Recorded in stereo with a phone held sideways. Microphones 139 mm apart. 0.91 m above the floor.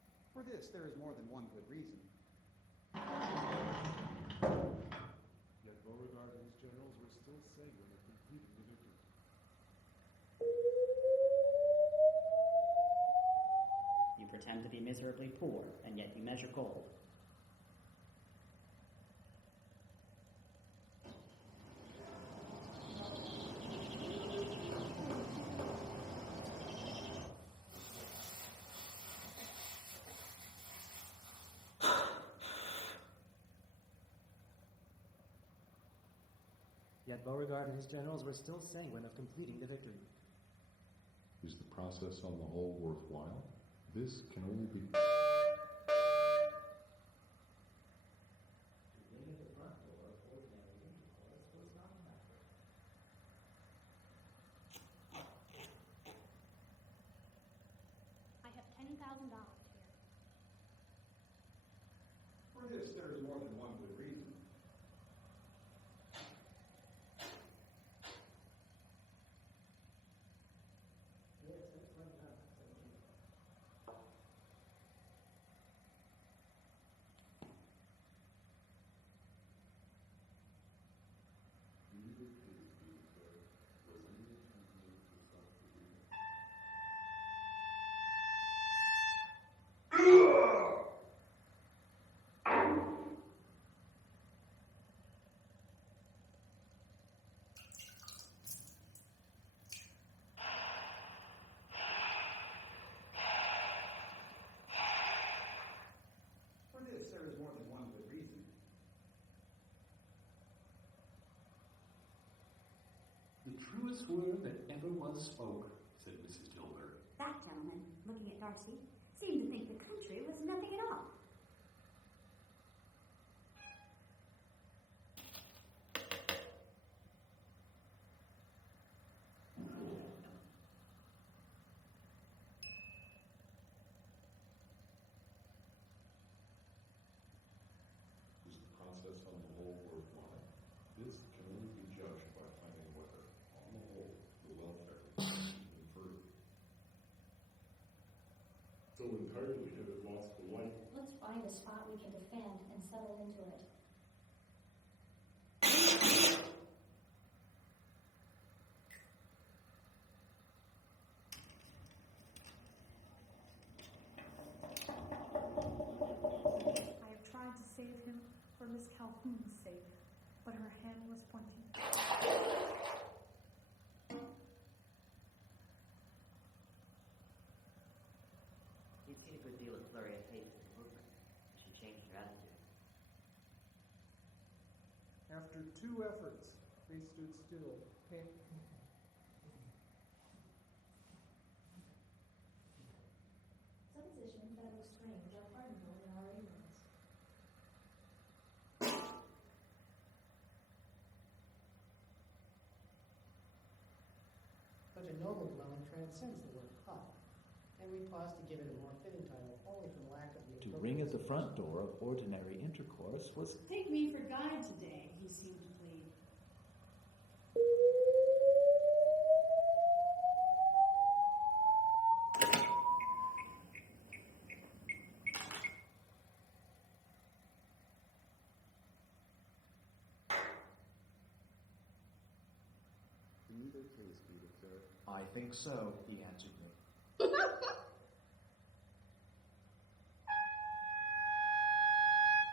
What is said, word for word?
For this, there is more than one good reason. Yet Beauregard and his generals were still sanguine of completing the victory. You pretend to be miserably poor, and yet you measure gold. Yet Beauregard and his generals were still sanguine of completing the victory. Is the process on the whole worthwhile? This can only be... The ring at the front door of ordinary intercourse was not matter. I have ten thousand dollars here. For this, there is more than one good reason. There is more than one good reason. The truest word that ever was spoke, said Missus Dilber. That gentleman, looking at Darcy, seemed to think the country was nothing at all. On the whole worthwhile. This can only be judged by finding whether, on the whole, the welfare is improved. So entirely had it lost the light. Let's find a spot we can defend and settle into it. I have tried to save him for Miss Calhoun's sake, but her hand was pointing. You'd seen a good deal of flurry of hate in the movement. She changed her attitude. After two efforts, they stood still. Okay. Suppositions that look strange are pardonable in our ignorance. Such a noble dwelling transcends the word hut, and we pause to give it a more fitting title only from lack of the... To ring at the front door of ordinary intercourse was... Take me for guide today, he seemed to plead. Neither case be observed. I think so, he answered me.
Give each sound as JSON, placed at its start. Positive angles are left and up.
{"t": 0.3, "sound": "a man speaking", "side_deg": 25, "distance_m": 0.6}
{"t": 2.9, "sound": "a sliding door", "side_deg": -5, "distance_m": 1.6}
{"t": 5.6, "sound": "a man speaking", "side_deg": 45, "distance_m": 0.7}
{"t": 10.4, "sound": "an explosion", "side_deg": 30, "distance_m": 1.1}
{"t": 14.2, "sound": "a man speaking", "side_deg": 65, "distance_m": 0.7}
{"t": 21.0, "sound": "a bird", "side_deg": -70, "distance_m": 2.0}
{"t": 27.3, "sound": "crumpling", "side_deg": -35, "distance_m": 3.0}
{"t": 31.8, "sound": "breathing", "side_deg": 50, "distance_m": 0.7}
{"t": 37.1, "sound": "a man speaking", "side_deg": 30, "distance_m": 0.5}
{"t": 41.4, "sound": "a man speaking", "side_deg": 35, "distance_m": 0.6}
{"t": 44.9, "sound": "a fire alarm", "side_deg": 0, "distance_m": 1.4}
{"t": 48.9, "sound": "a man speaking", "side_deg": -55, "distance_m": 2.5}
{"t": 54.7, "sound": "tape being pulled", "side_deg": 50, "distance_m": 0.7}
{"t": 58.4, "sound": "a woman speaking", "side_deg": 10, "distance_m": 0.8}
{"t": 62.5, "sound": "a man speaking", "side_deg": -45, "distance_m": 4.0}
{"t": 66.1, "sound": "a whoosh", "side_deg": -45, "distance_m": 2.0}
{"t": 71.4, "sound": "a man speaking", "side_deg": -40, "distance_m": 4.0}
{"t": 73.9, "sound": "a thud", "side_deg": -50, "distance_m": 1.2}
{"t": 77.2, "sound": "a crack", "side_deg": 40, "distance_m": 0.8}
{"t": 81.9, "sound": "a man speaking", "side_deg": 60, "distance_m": 2.0}
{"t": 86.1, "sound": "a trumpet", "side_deg": 65, "distance_m": 1.6}
{"t": 89.9, "sound": "a scream", "side_deg": -5, "distance_m": 3.5}
{"t": 92.5, "sound": "a clunk", "side_deg": 5, "distance_m": 1.0}
{"t": 97.6, "sound": "dripping", "side_deg": 25, "distance_m": 1.7}
{"t": 100.4, "sound": "breathing", "side_deg": 50, "distance_m": 0.8}
{"t": 106.7, "sound": "a man speaking", "side_deg": -20, "distance_m": 3.0}
{"t": 113.4, "sound": "a man speaking", "side_deg": -35, "distance_m": 1.3}
{"t": 117.2, "sound": "a woman speaking", "side_deg": -15, "distance_m": 1.1}
{"t": 123.5, "sound": "a violin", "side_deg": 10, "distance_m": 1.8}
{"t": 125.2, "sound": "tapping", "side_deg": -10, "distance_m": 0.6}
{"t": 129.6, "sound": "a drawer", "side_deg": -65, "distance_m": 2.5}
{"t": 132.6, "sound": "a clink", "side_deg": 40, "distance_m": 0.7}
{"t": 138.4, "sound": "a man speaking", "side_deg": -55, "distance_m": 1.6}
{"t": 145.2, "sound": "a snare drum", "side_deg": 35, "distance_m": 0.5}
{"t": 149.0, "sound": "a man speaking", "side_deg": -20, "distance_m": 2.0}
{"t": 150.9, "sound": "a woman speaking", "side_deg": -35, "distance_m": 2.5}
{"t": 155.6, "sound": "a drill", "side_deg": -50, "distance_m": 1.0}
{"t": 158.9, "sound": "a finger snap", "side_deg": -10, "distance_m": 4.0}
{"t": 161.3, "sound": "tapping", "side_deg": 60, "distance_m": 0.6}
{"t": 167.0, "sound": "a woman speaking", "side_deg": -20, "distance_m": 1.0}
{"t": 171.7, "sound": "a splash", "side_deg": -35, "distance_m": 1.6}
{"t": 174.1, "sound": "a snare drum", "side_deg": 80, "distance_m": 1.6}
{"t": 179.1, "sound": "a man speaking", "side_deg": 10, "distance_m": 1.3}
{"t": 185.3, "sound": "a woman speaking", "side_deg": 25, "distance_m": 0.7}
{"t": 188.3, "sound": "a whoosh", "side_deg": -70, "distance_m": 3.0}
{"t": 193.9, "sound": "a woman speaking", "side_deg": -25, "distance_m": 2.5}
{"t": 198.8, "sound": "a snare drum", "side_deg": -25, "distance_m": 2.5}
{"t": 204.9, "sound": "a man speaking", "side_deg": 5, "distance_m": 1.4}
{"t": 210.6, "sound": "a man speaking", "side_deg": 50, "distance_m": 0.5}
{"t": 213.7, "sound": "a woman speaking", "side_deg": 70, "distance_m": 1.4}
{"t": 217.6, "sound": "an explosion", "side_deg": -45, "distance_m": 0.7}
{"t": 222.3, "sound": "an alarm", "side_deg": -75, "distance_m": 0.5}
{"t": 225.3, "sound": "a camera shutter", "side_deg": -10, "distance_m": 1.1}
{"t": 230.3, "sound": "a clap", "side_deg": -50, "distance_m": 0.8}
{"t": 233.5, "sound": "a man speaking", "side_deg": 25, "distance_m": 0.5}
{"t": 235.1, "sound": "a man speaking", "side_deg": 35, "distance_m": 0.8}
{"t": 237.2, "sound": "a giggle", "side_deg": 10, "distance_m": 0.6}
{"t": 240.3, "sound": "a trumpet", "side_deg": -20, "distance_m": 4.0}